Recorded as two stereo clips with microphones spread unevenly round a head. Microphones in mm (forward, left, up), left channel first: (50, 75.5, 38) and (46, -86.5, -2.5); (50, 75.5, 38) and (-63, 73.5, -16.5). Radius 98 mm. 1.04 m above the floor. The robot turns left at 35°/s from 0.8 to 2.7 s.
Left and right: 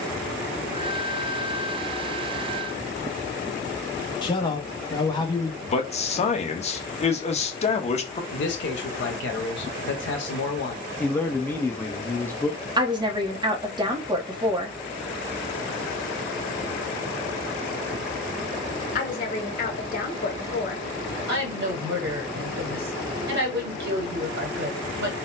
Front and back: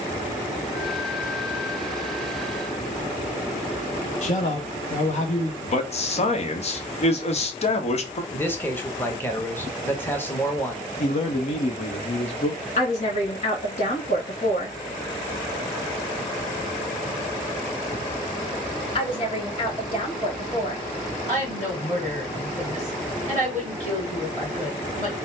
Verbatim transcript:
Shut up. I will have you... But science is established... In this case, replied Keteros, let's have some more wine. He learned immediately that he was booked. I was never even out of Downport before. I was never even out of Downport before. I'm no murderer, Nicholas, and I wouldn't kill you if I could, but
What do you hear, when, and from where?
4.2 s a man speaking: 25° left, 1.4 m
5.6 s a man speaking: 35° left, 0.9 m
8.3 s a man speaking: 75° left, 1.2 m
11.0 s a man speaking: 5° right, 0.9 m
12.8 s a woman speaking: 55° right, 0.8 m
18.9 s a woman speaking: 50° left, 1.8 m
21.3 s a woman speaking: 80° right, 1.5 m